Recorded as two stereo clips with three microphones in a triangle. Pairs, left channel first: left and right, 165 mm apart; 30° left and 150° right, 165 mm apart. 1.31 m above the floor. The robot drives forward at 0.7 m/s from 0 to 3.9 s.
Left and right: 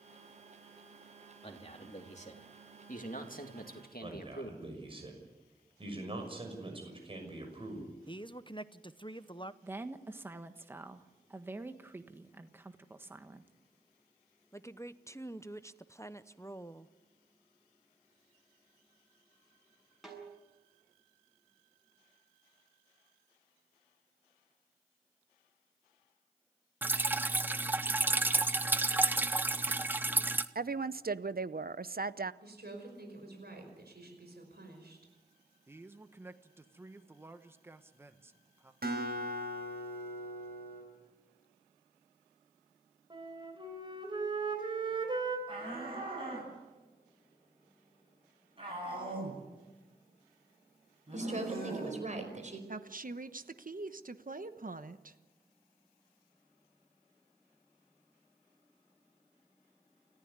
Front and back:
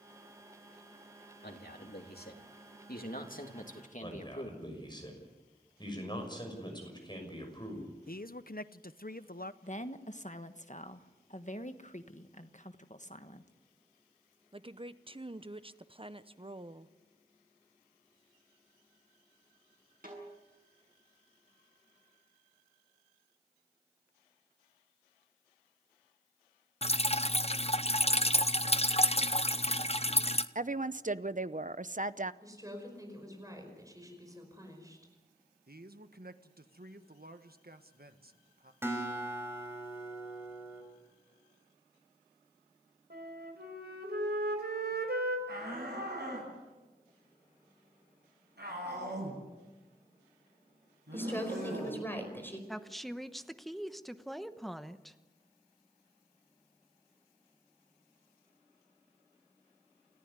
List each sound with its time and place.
1.4 s a man speaking: 40° left, 3 m; by 4.7 s 70° left, 2 m
4.0 s a man speaking: 35° right, 6.5 m
8.1 s a man speaking: 35° left, 0.7 m
9.6 s a woman speaking: 15° right, 1.3 m
14.5 s a woman speaking: 160° left, 0.9 m
20.0 s a snare drum: straight behind, 8 m
26.8 s dripping: 15° right, 0.8 m
30.6 s a woman speaking: 110° right, 0.7 m
32.4 s a woman speaking: 80° right, 5 m
35.7 s a man speaking: 165° right, 1.4 m
38.8 s a guitar: 75° right, 4.5 m
43.1 s a flute: 150° right, 3.5 m
45.5 s a shout: 145° right, 10 m
51.1 s a woman speaking: 45° right, 5 m
52.7 s a woman speaking: 60° right, 1.0 m